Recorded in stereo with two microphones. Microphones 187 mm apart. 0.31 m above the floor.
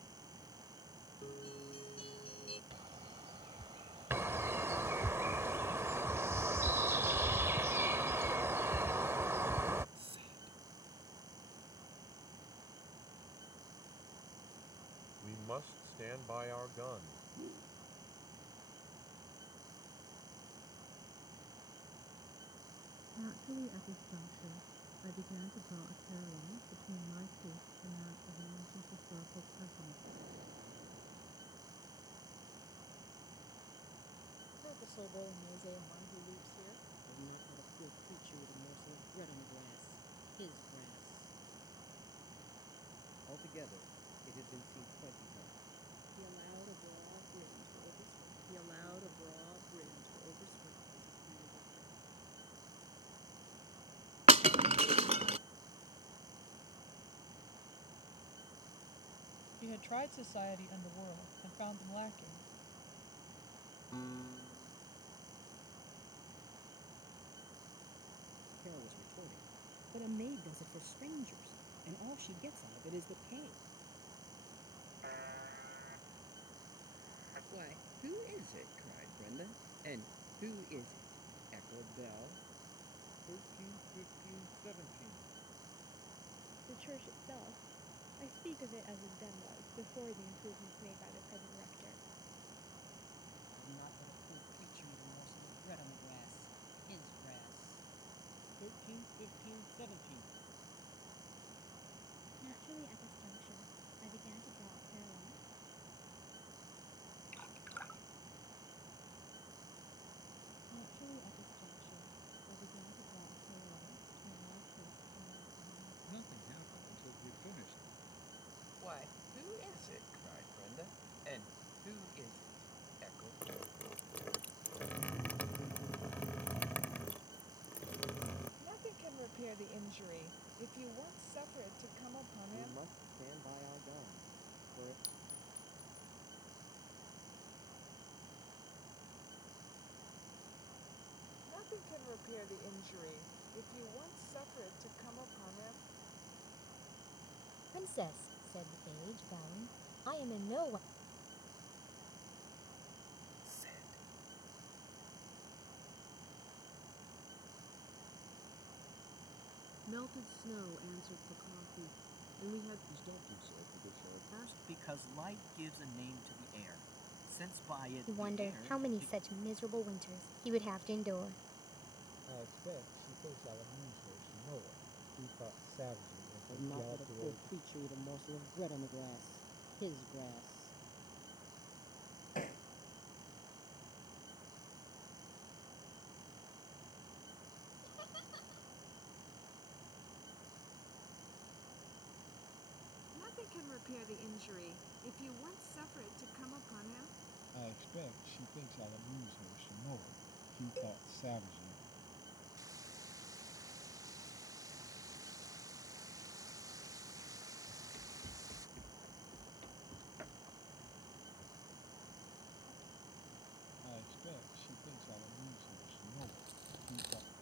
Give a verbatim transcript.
We must stand by our guns. Naturally, at this juncture, I began to draw a parallel between my case and that of an ancient historical person. Professor Bolognese a one who lives here? But not but a poor creature with a morsel of bread on the grass. His grass. Altogether, it had been seen twenty times. He allowed a broad grin to overspread. He allowed a broad grin to overspread his appeal. He had tried society and the world, and found them lacking. Carol was retorting, but a maid does it for strangers, and all she gets out of it is the pay. Why, who is it? Cried Brenda. And who is it? Echoed Belle. Thirteen, fifteen, seventeen. The church itself. I speak of it as it then was, before the improvements made by the present rector. Not but a poor creature with a morsel of bread on the grass. His grass. Thirteen, fifteen, seventeen. Naturally, at this juncture, I began to draw a parallel. Naturally, at this juncture, I began to draw a parallel between my case and that of an Nothing happened until we finished. Why, who is it? Cried Brenda. And who is it? Echoed. Nothing can repair the injury. If you once suffer it to come upon him... We must stand by our guns. For it... Nothing can repair the injury. If you once suffer it to come upon him... Princess, said the page, bowing, I am in no way... Said. Melted snow answered for coffee, and we had... He stopped himself with a sharp... First, because light gives a name to the air. Since by it... He wondered how many such miserable winters he would have to endure. I expect she thinks I would mean her some more. He thought savagely. But not but a poor creature with a morsel of bread on the grass. His grass. Nothing can repair the injury. If you once suffer it to come upon him... I expect she thinks I'll amuse her some more. He thought savagely.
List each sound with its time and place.
1.2 s a guitar: 30° left (ahead or behind)
2.7 s a bird: 30° right (ahead or behind)
4.1 s a bird: 15° right (ahead or behind)
9.9 s whispering: 30° right (ahead or behind)
15.2 s a man speaking: 10° right (ahead or behind)
17.4 s a whoosh: 50° right (ahead or behind)
23.2 s a woman speaking: 20° right (ahead or behind)
30.0 s an explosion: 55° right (ahead or behind)
34.6 s a woman speaking: 30° left (ahead or behind)
37.1 s a woman speaking: 45° left (ahead or behind)
43.3 s a man speaking: 15° left (ahead or behind)
46.2 s a woman speaking: 60° right (ahead or behind)
48.5 s a woman speaking: 10° right (ahead or behind)
54.3 s breaking glass: 35° right (ahead or behind)
59.6 s a woman speaking: 40° left (ahead or behind)
63.9 s a piano: 20° left (ahead or behind)
68.6 s a man speaking: 55° right (ahead or behind)
75.0 s a buzzer: 65° right (ahead or behind)
77.5 s a woman speaking: 50° right (ahead or behind)
83.3 s a man speaking: 10° left (ahead or behind)
86.7 s a woman speaking: 5° right (ahead or behind)
93.6 s a woman speaking: 55° left (ahead or behind)
98.6 s a man speaking: 40° left (ahead or behind)
102.4 s a woman speaking: centre (ahead or behind)
107.3 s dripping: 10° left (ahead or behind)
110.7 s a woman speaking: 40° left (ahead or behind)
116.1 s a man speaking: 70° left (ahead or behind)
118.8 s a woman speaking: 5° left (ahead or behind)
123.4 s dripping: 10° left (ahead or behind)
128.6 s a woman speaking: 40° right (ahead or behind)
132.5 s a man speaking: 40° right (ahead or behind)
135.0 s a clink: 10° right (ahead or behind)
141.5 s a woman speaking: 20° left (ahead or behind)
147.7 s a woman speaking: 25° left (ahead or behind)
153.4 s whispering: 15° right (ahead or behind)
159.9 s a woman speaking: 25° right (ahead or behind)
162.9 s a man speaking: 70° right (ahead or behind)
164.3 s a man speaking: 10° right (ahead or behind)
168.1 s a woman speaking: 5° right (ahead or behind)
172.3 s a man speaking: 15° right (ahead or behind)
176.5 s a woman speaking: 20° left (ahead or behind)
182.3 s hammering: 45° left (ahead or behind)
187.8 s laughter: 25° left (ahead or behind)
193.1 s a woman speaking: centre (ahead or behind)
197.5 s a man speaking: 45° left (ahead or behind)
200.8 s a cowbell: 15° left (ahead or behind)
202.6 s frying: 20° right (ahead or behind)
207.7 s running footsteps: 75° right (ahead or behind); by 213.5 s 40° left (ahead or behind)
213.8 s a man speaking: 35° left (ahead or behind)
216.2 s tearing paper: 60° right (ahead or behind)